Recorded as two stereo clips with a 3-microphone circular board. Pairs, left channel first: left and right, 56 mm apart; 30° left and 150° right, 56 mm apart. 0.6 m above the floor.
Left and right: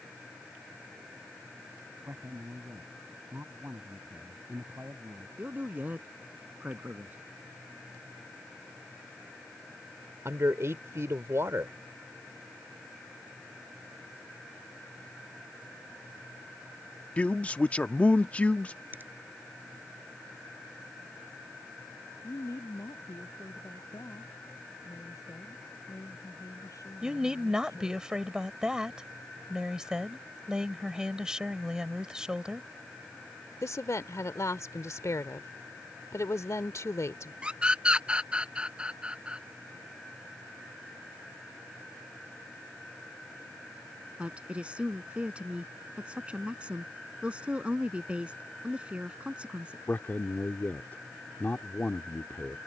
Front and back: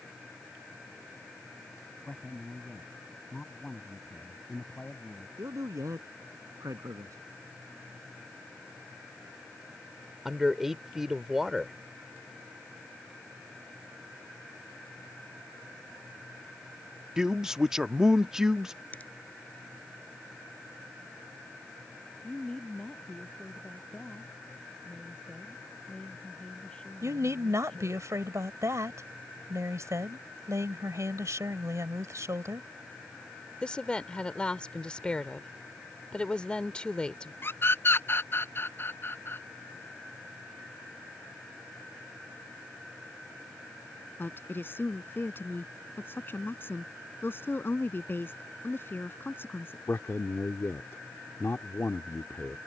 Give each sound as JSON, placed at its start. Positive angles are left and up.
{"t": 2.1, "sound": "a man speaking", "azimuth_deg": -40}
{"t": 5.4, "sound": "a man speaking", "azimuth_deg": -145}
{"t": 10.2, "sound": "a man speaking", "azimuth_deg": -70}
{"t": 17.2, "sound": "a man speaking", "azimuth_deg": 135}
{"t": 18.9, "sound": "a finger snap", "azimuth_deg": -35}
{"t": 22.2, "sound": "a woman speaking", "azimuth_deg": 100}
{"t": 27.0, "sound": "a woman speaking", "azimuth_deg": -165}
{"t": 33.6, "sound": "a woman speaking", "azimuth_deg": 100}
{"t": 37.4, "sound": "a scream", "azimuth_deg": -15}
{"t": 44.2, "sound": "a woman speaking", "azimuth_deg": -20}
{"t": 49.9, "sound": "a man speaking", "azimuth_deg": 50}